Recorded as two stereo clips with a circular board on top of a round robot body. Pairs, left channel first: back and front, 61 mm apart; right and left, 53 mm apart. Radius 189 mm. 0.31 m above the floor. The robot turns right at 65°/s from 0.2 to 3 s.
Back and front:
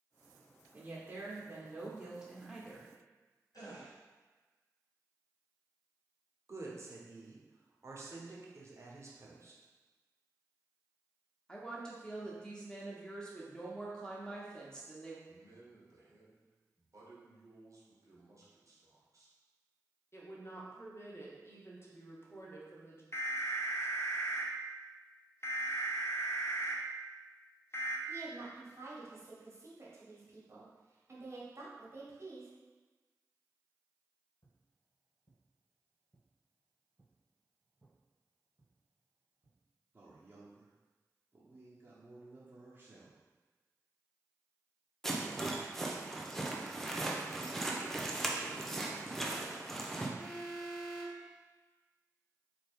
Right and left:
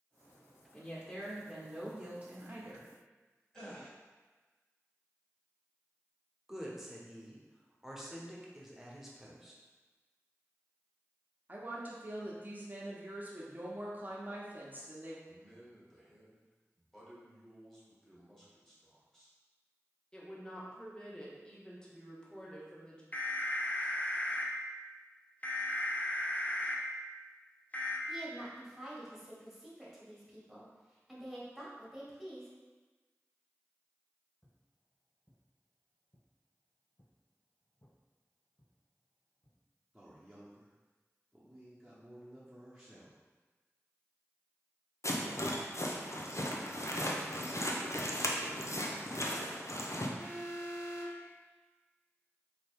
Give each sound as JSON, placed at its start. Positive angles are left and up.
{"t": 0.7, "sound": "a woman speaking", "azimuth_deg": -25, "distance_m": 1.5}
{"t": 3.5, "sound": "a gasp", "azimuth_deg": -170, "distance_m": 1.5}
{"t": 6.5, "sound": "a woman speaking", "azimuth_deg": 10, "distance_m": 1.1}
{"t": 11.5, "sound": "a woman speaking", "azimuth_deg": 110, "distance_m": 1.1}
{"t": 15.3, "sound": "a man speaking", "azimuth_deg": -10, "distance_m": 1.8}
{"t": 20.1, "sound": "a woman speaking", "azimuth_deg": -160, "distance_m": 1.1}
{"t": 23.1, "sound": "an alarm", "azimuth_deg": -145, "distance_m": 0.7}
{"t": 28.1, "sound": "a woman speaking", "azimuth_deg": 0, "distance_m": 1.5}
{"t": 34.4, "sound": "footsteps", "azimuth_deg": 170, "distance_m": 1.0}
{"t": 39.9, "sound": "a man speaking", "azimuth_deg": 10, "distance_m": 1.1}
{"t": 45.0, "sound": "a rattle", "azimuth_deg": -95, "distance_m": 0.6}
{"t": 50.2, "sound": "an alarm", "azimuth_deg": -85, "distance_m": 1.2}